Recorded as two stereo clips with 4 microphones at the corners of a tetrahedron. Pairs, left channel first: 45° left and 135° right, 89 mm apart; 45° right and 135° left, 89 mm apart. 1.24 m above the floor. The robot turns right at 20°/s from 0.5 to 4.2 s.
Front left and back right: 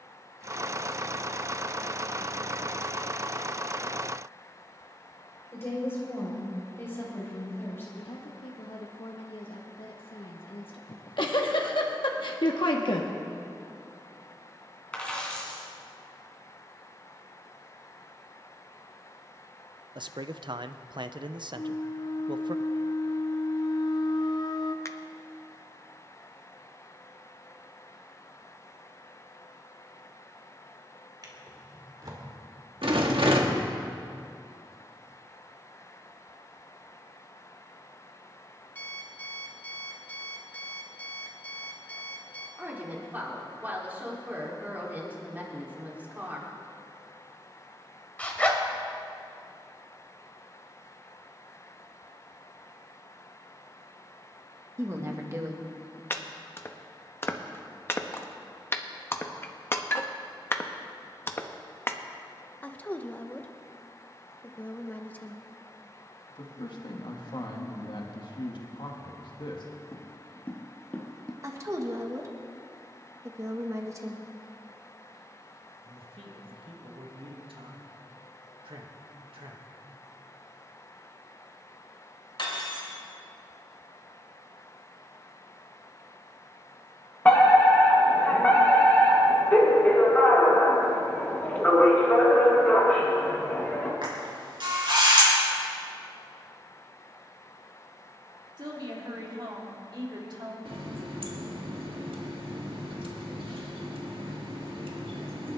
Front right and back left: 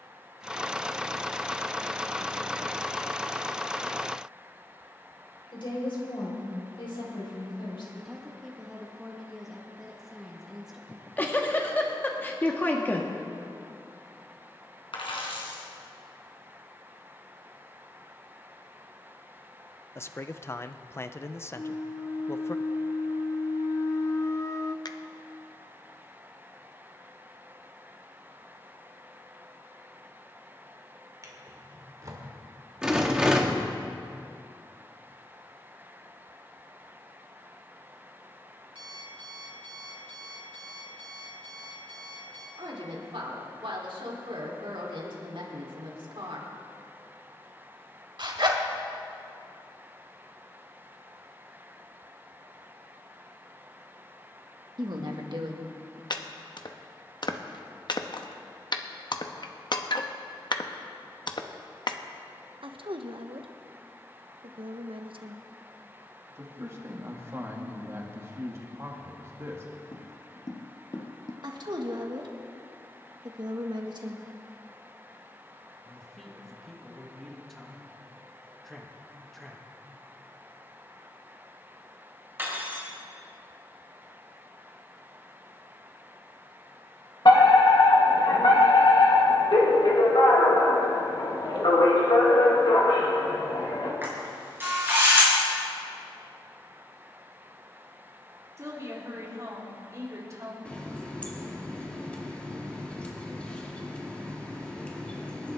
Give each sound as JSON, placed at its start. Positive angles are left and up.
{"t": 5.5, "sound": "a woman speaking", "azimuth_deg": -20, "distance_m": 4.5}
{"t": 8.0, "sound": "a woman speaking", "azimuth_deg": 50, "distance_m": 1.4}
{"t": 10.9, "sound": "a giggle", "azimuth_deg": 25, "distance_m": 1.4}
{"t": 14.9, "sound": "a dropped coin", "azimuth_deg": -30, "distance_m": 3.0}
{"t": 19.9, "sound": "a man speaking", "azimuth_deg": -105, "distance_m": 0.5}
{"t": 21.6, "sound": "a flute", "azimuth_deg": 5, "distance_m": 0.7}
{"t": 24.9, "sound": "a finger snap", "azimuth_deg": -10, "distance_m": 0.7}
{"t": 31.2, "sound": "a drawer", "azimuth_deg": -175, "distance_m": 2.5}
{"t": 32.8, "sound": "a rattle", "azimuth_deg": -145, "distance_m": 1.5}
{"t": 38.8, "sound": "an alarm clock", "azimuth_deg": 115, "distance_m": 3.5}
{"t": 42.6, "sound": "a woman speaking", "azimuth_deg": 155, "distance_m": 3.0}
{"t": 48.2, "sound": "a zipper", "azimuth_deg": 115, "distance_m": 1.9}
{"t": 54.8, "sound": "a woman speaking", "azimuth_deg": 170, "distance_m": 1.8}
{"t": 56.1, "sound": "chopping", "azimuth_deg": -15, "distance_m": 0.9}
{"t": 62.6, "sound": "a woman speaking", "azimuth_deg": 115, "distance_m": 0.9}
{"t": 66.3, "sound": "a man speaking", "azimuth_deg": 75, "distance_m": 2.0}
{"t": 69.9, "sound": "footsteps", "azimuth_deg": -15, "distance_m": 2.0}
{"t": 71.4, "sound": "a woman speaking", "azimuth_deg": 170, "distance_m": 1.7}
{"t": 75.8, "sound": "a man speaking", "azimuth_deg": -135, "distance_m": 2.0}
{"t": 82.4, "sound": "cutlery clinking", "azimuth_deg": 65, "distance_m": 3.0}
{"t": 87.2, "sound": "a fire alarm", "azimuth_deg": -25, "distance_m": 2.5}
{"t": 94.0, "sound": "a camera shutter", "azimuth_deg": -160, "distance_m": 5.5}
{"t": 98.6, "sound": "a woman speaking", "azimuth_deg": -170, "distance_m": 3.5}
{"t": 100.7, "sound": "a running tap", "azimuth_deg": -125, "distance_m": 1.7}